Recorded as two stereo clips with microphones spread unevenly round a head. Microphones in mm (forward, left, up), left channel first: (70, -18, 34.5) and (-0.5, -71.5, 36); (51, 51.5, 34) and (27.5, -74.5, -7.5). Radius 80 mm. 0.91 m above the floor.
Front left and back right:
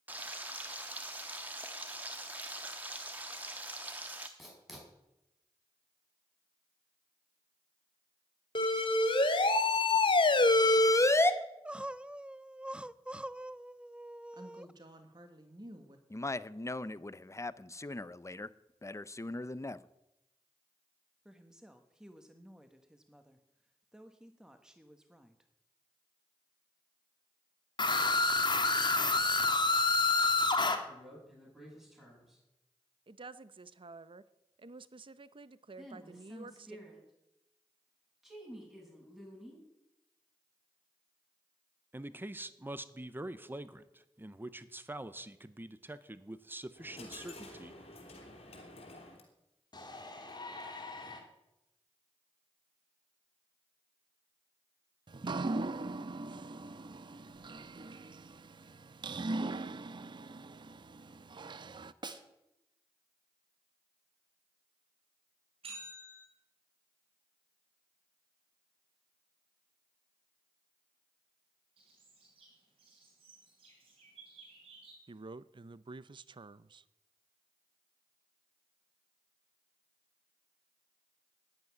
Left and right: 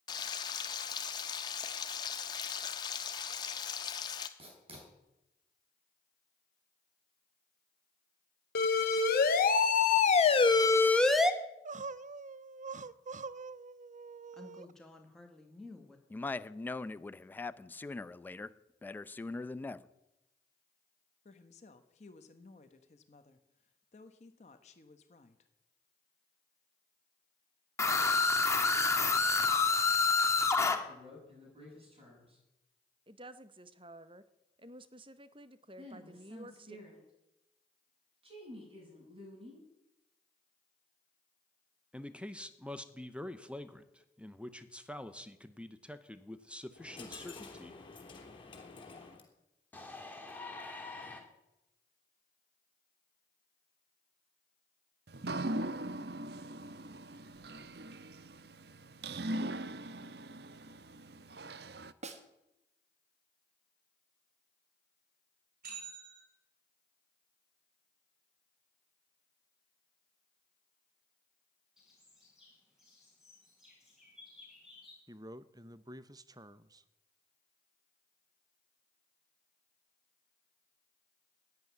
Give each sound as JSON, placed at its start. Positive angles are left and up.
{"t": 0.1, "sound": "frying", "azimuth_deg": 140, "distance_m": 0.6}
{"t": 4.4, "sound": "writing", "azimuth_deg": -55, "distance_m": 5.5}
{"t": 8.6, "sound": "a siren", "azimuth_deg": 80, "distance_m": 2.0}
{"t": 11.4, "sound": "crying", "azimuth_deg": -65, "distance_m": 0.5}
{"t": 14.3, "sound": "a woman speaking", "azimuth_deg": 175, "distance_m": 1.8}
{"t": 16.1, "sound": "a man speaking", "azimuth_deg": -10, "distance_m": 0.7}
{"t": 21.2, "sound": "a woman speaking", "azimuth_deg": 130, "distance_m": 1.2}
{"t": 27.8, "sound": "a scream", "azimuth_deg": 5, "distance_m": 2.5}
{"t": 30.9, "sound": "a man speaking", "azimuth_deg": -55, "distance_m": 9.5}
{"t": 33.1, "sound": "a woman speaking", "azimuth_deg": -135, "distance_m": 0.7}
{"t": 35.8, "sound": "a woman speaking", "azimuth_deg": -60, "distance_m": 8.5}
{"t": 41.9, "sound": "a man speaking", "azimuth_deg": -105, "distance_m": 0.8}
{"t": 46.8, "sound": "a dropped coin", "azimuth_deg": 35, "distance_m": 3.0}
{"t": 49.7, "sound": "a shout", "azimuth_deg": 0, "distance_m": 2.0}
{"t": 55.1, "sound": "dripping", "azimuth_deg": -115, "distance_m": 0.5}
{"t": 62.0, "sound": "a snare drum", "azimuth_deg": -110, "distance_m": 1.3}
{"t": 65.6, "sound": "a bell", "azimuth_deg": -135, "distance_m": 6.5}
{"t": 71.8, "sound": "a bird", "azimuth_deg": 170, "distance_m": 4.0}
{"t": 75.1, "sound": "a man speaking", "azimuth_deg": -140, "distance_m": 0.5}